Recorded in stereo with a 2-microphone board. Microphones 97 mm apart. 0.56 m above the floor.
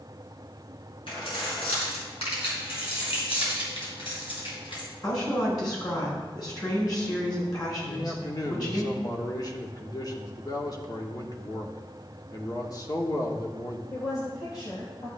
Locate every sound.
1.1 s keys jangling: 75° left (ahead or behind), 4 m; by 4.9 s 65° left (ahead or behind), 3 m
5.0 s a woman speaking: 45° left (ahead or behind), 4.5 m
7.8 s a man speaking: 45° left (ahead or behind), 1.1 m
13.9 s a woman speaking: 45° left (ahead or behind), 2 m